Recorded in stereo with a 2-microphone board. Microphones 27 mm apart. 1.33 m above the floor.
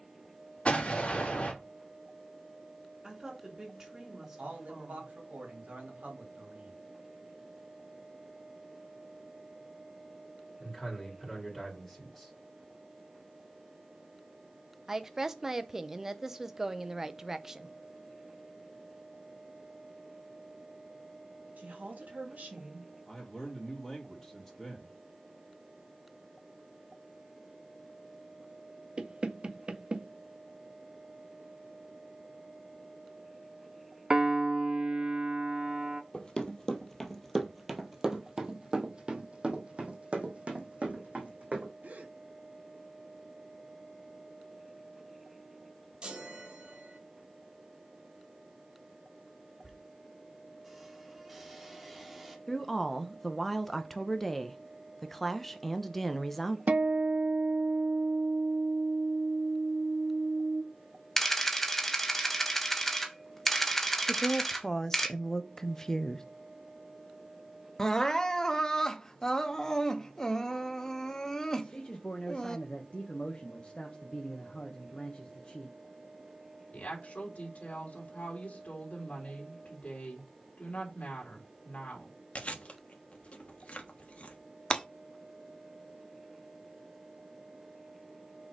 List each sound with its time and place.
0.7 s an explosion: 45° left (ahead or behind), 2.5 m
3.0 s a woman speaking: 20° right (ahead or behind), 3 m
4.4 s a man speaking: 70° right (ahead or behind), 3 m
10.6 s a man speaking: 5° left (ahead or behind), 3 m
14.9 s a woman speaking: 15° right (ahead or behind), 0.7 m
21.6 s a woman speaking: 75° right (ahead or behind), 3 m
23.1 s a man speaking: 5° left (ahead or behind), 2.5 m
29.0 s knocking: 40° right (ahead or behind), 0.7 m
34.1 s a piano: 25° right (ahead or behind), 0.8 m
36.1 s running footsteps: 30° left (ahead or behind), 1.7 m; by 41.7 s 60° right (ahead or behind), 3.5 m
41.8 s a gasp: 70° right (ahead or behind), 1.5 m
46.0 s a chime: 35° right (ahead or behind), 1.8 m
49.6 s a squeak: 5° right (ahead or behind), 1.4 m
52.5 s a woman speaking: 5° left (ahead or behind), 0.7 m
56.7 s a guitar: 70° right (ahead or behind), 0.7 m
61.2 s a camera shutter: 10° left (ahead or behind), 1.3 m
64.1 s a woman speaking: 15° left (ahead or behind), 0.7 m
67.8 s crying: 20° left (ahead or behind), 0.7 m
71.6 s a man speaking: 35° left (ahead or behind), 1.1 m
76.7 s a woman speaking: 50° left (ahead or behind), 2.5 m
82.3 s chewing: 50° left (ahead or behind), 1.3 m
84.7 s breaking glass: 30° left (ahead or behind), 1.2 m